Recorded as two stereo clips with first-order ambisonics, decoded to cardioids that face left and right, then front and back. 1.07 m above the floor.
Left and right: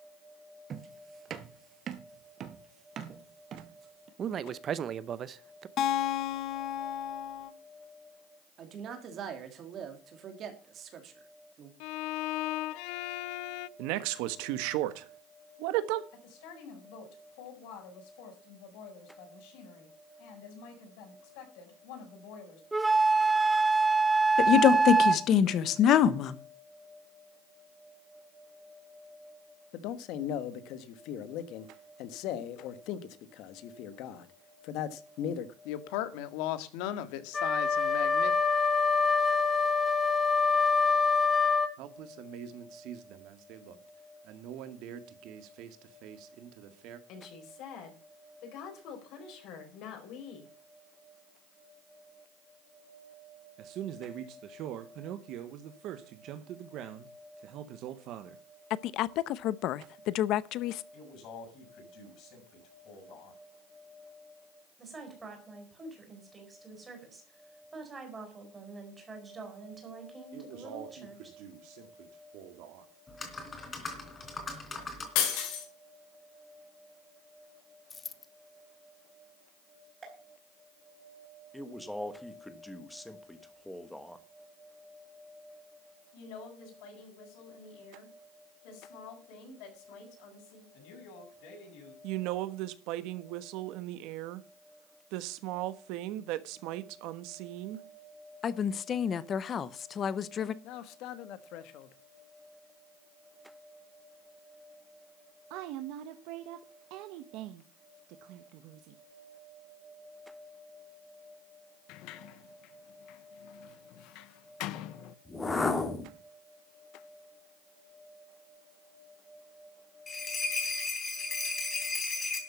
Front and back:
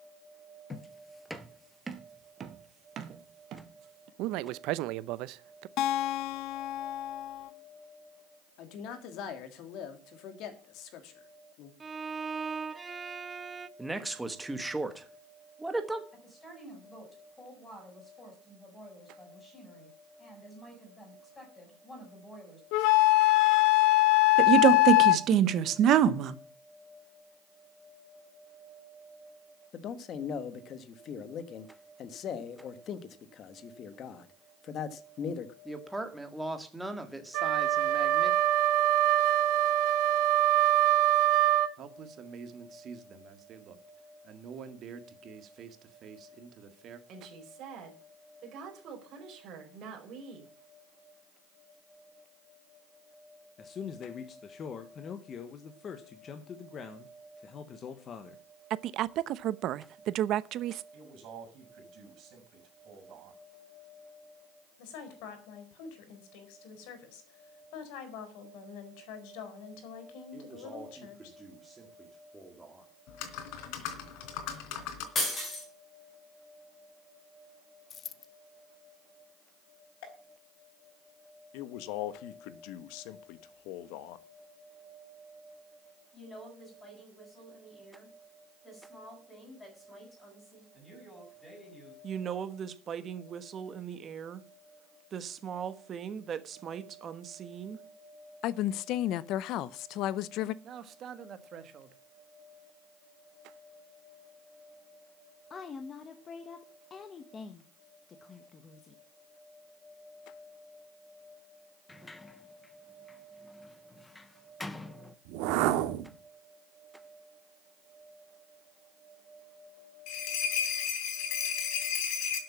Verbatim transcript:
Moonlight was presently above us. I do not desire to live to forget this scripture. The next was too short. What a dump! At the starting of the boat, cold water was forced into the boilers by the machinery, and as might have been expected, one of the boilers... But you don't think he's dangerous now, Mom? But don't say no because you fear a licking, and say or think it's because you fear God, for that's neither... The apartment lost none of its size and magnificence. Helpless amazement seized them as they looked, and no one dared to gaze face to face into the fair... And she said, the gods will punish her, not we. As soon as they reached the shore, Pinocchio was the first to jump to the ground to help his old father. At the epoch of her birth, the directory... It was all he could do simply to hold on. The sight brought my poacher instincts to the surface, but I bottled them and trudged on until I came to the little church. It was all he could do simply to hold on. It was all he could do simply to hold on. You know of this biting whistle in the air? This small thing that smites unseen? The New York Daily News. You know of this biting whistle in the air? This small thing that smites unseen? I've been staying at their house till I was driven... Now stand on that threshold. I am not afraid of anything, declared the Woozy.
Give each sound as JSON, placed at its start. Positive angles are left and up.
{"t": 0.7, "sound": "footsteps", "azimuth_deg": -55, "distance_m": 1.2}
{"t": 4.2, "sound": "a man speaking", "azimuth_deg": -150, "distance_m": 0.7}
{"t": 5.8, "sound": "a guitar", "azimuth_deg": 40, "distance_m": 0.9}
{"t": 8.6, "sound": "a man speaking", "azimuth_deg": -35, "distance_m": 2.5}
{"t": 11.8, "sound": "a violin", "azimuth_deg": 105, "distance_m": 0.6}
{"t": 13.8, "sound": "a man speaking", "azimuth_deg": -95, "distance_m": 1.3}
{"t": 16.1, "sound": "a woman speaking", "azimuth_deg": 80, "distance_m": 7.0}
{"t": 22.7, "sound": "a flute", "azimuth_deg": -10, "distance_m": 1.1}
{"t": 24.4, "sound": "a woman speaking", "azimuth_deg": 135, "distance_m": 1.3}
{"t": 29.7, "sound": "a man speaking", "azimuth_deg": 55, "distance_m": 1.2}
{"t": 35.6, "sound": "a woman speaking", "azimuth_deg": 95, "distance_m": 1.7}
{"t": 37.3, "sound": "a flute", "azimuth_deg": 165, "distance_m": 1.9}
{"t": 41.8, "sound": "a man speaking", "azimuth_deg": -125, "distance_m": 1.8}
{"t": 47.1, "sound": "a woman speaking", "azimuth_deg": 125, "distance_m": 5.0}
{"t": 53.6, "sound": "a man speaking", "azimuth_deg": -55, "distance_m": 1.2}
{"t": 58.7, "sound": "a woman speaking", "azimuth_deg": 130, "distance_m": 0.7}
{"t": 60.9, "sound": "a man speaking", "azimuth_deg": 135, "distance_m": 6.5}
{"t": 64.8, "sound": "a woman speaking", "azimuth_deg": -15, "distance_m": 4.5}
{"t": 70.3, "sound": "a man speaking", "azimuth_deg": -100, "distance_m": 2.5}
{"t": 73.1, "sound": "typing on a keyboard", "azimuth_deg": 20, "distance_m": 3.0}
{"t": 75.2, "sound": "breaking glass", "azimuth_deg": 70, "distance_m": 6.5}
{"t": 77.9, "sound": "a dropped coin", "azimuth_deg": 30, "distance_m": 0.7}
{"t": 80.0, "sound": "a pop", "azimuth_deg": -20, "distance_m": 4.5}
{"t": 81.5, "sound": "a man speaking", "azimuth_deg": 5, "distance_m": 1.3}
{"t": 86.1, "sound": "a woman speaking", "azimuth_deg": 75, "distance_m": 7.0}
{"t": 90.7, "sound": "a man speaking", "azimuth_deg": 80, "distance_m": 7.0}
{"t": 92.0, "sound": "a woman speaking", "azimuth_deg": -115, "distance_m": 1.2}
{"t": 98.4, "sound": "a woman speaking", "azimuth_deg": 30, "distance_m": 0.7}
{"t": 100.6, "sound": "a man speaking", "azimuth_deg": 125, "distance_m": 1.5}
{"t": 105.5, "sound": "a woman speaking", "azimuth_deg": -65, "distance_m": 1.1}
{"t": 111.9, "sound": "a sliding door", "azimuth_deg": 80, "distance_m": 0.7}
{"t": 115.2, "sound": "a whoosh", "azimuth_deg": 165, "distance_m": 1.7}
{"t": 120.1, "sound": "a bell", "azimuth_deg": 20, "distance_m": 3.0}